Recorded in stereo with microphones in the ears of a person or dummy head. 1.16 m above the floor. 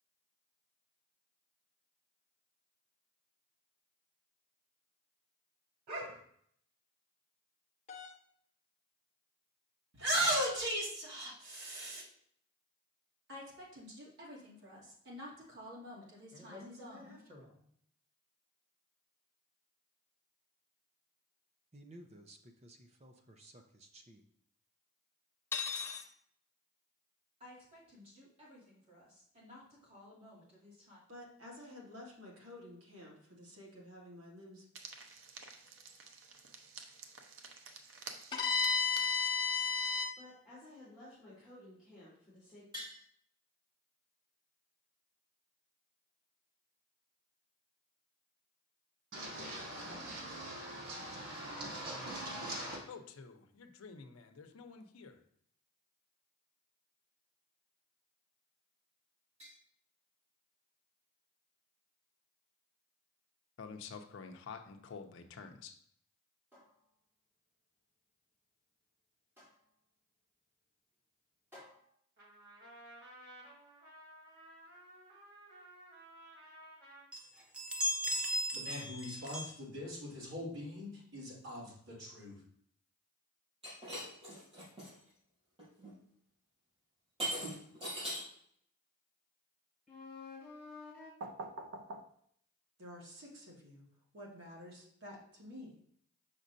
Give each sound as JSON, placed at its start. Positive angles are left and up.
{"t": 5.9, "sound": "a dog barking", "side_deg": -60, "distance_m": 1.8}
{"t": 7.9, "sound": "a doorbell", "side_deg": 30, "distance_m": 0.6}
{"t": 9.9, "sound": "a shout", "side_deg": -75, "distance_m": 1.9}
{"t": 13.3, "sound": "a woman speaking", "side_deg": -65, "distance_m": 2.5}
{"t": 16.3, "sound": "a man speaking", "side_deg": -50, "distance_m": 2.0}
{"t": 21.7, "sound": "a man speaking", "side_deg": -35, "distance_m": 0.6}
{"t": 25.5, "sound": "cutlery clinking", "side_deg": 10, "distance_m": 0.7}
{"t": 27.4, "sound": "a woman speaking", "side_deg": -40, "distance_m": 3.0}
{"t": 31.1, "sound": "a woman speaking", "side_deg": -80, "distance_m": 2.0}
{"t": 34.8, "sound": "frying", "side_deg": -75, "distance_m": 0.8}
{"t": 38.3, "sound": "a violin", "side_deg": 30, "distance_m": 1.0}
{"t": 40.2, "sound": "a woman speaking", "side_deg": -5, "distance_m": 2.5}
{"t": 42.7, "sound": "tapping", "side_deg": -30, "distance_m": 2.5}
{"t": 49.1, "sound": "running footsteps", "side_deg": -65, "distance_m": 3.5}
{"t": 52.9, "sound": "a man speaking", "side_deg": 85, "distance_m": 0.8}
{"t": 59.4, "sound": "tapping", "side_deg": -35, "distance_m": 3.0}
{"t": 63.6, "sound": "a man speaking", "side_deg": 65, "distance_m": 0.7}
{"t": 66.5, "sound": "a cupboard door", "side_deg": -15, "distance_m": 3.0}
{"t": 72.2, "sound": "a trumpet", "side_deg": -70, "distance_m": 2.0}
{"t": 77.1, "sound": "a chime", "side_deg": -10, "distance_m": 0.5}
{"t": 78.5, "sound": "a man speaking", "side_deg": -70, "distance_m": 3.0}
{"t": 83.6, "sound": "breaking glass", "side_deg": -30, "distance_m": 4.0}
{"t": 89.9, "sound": "a flute", "side_deg": 5, "distance_m": 2.0}
{"t": 91.2, "sound": "knocking", "side_deg": -75, "distance_m": 0.6}
{"t": 92.8, "sound": "a woman speaking", "side_deg": -75, "distance_m": 1.8}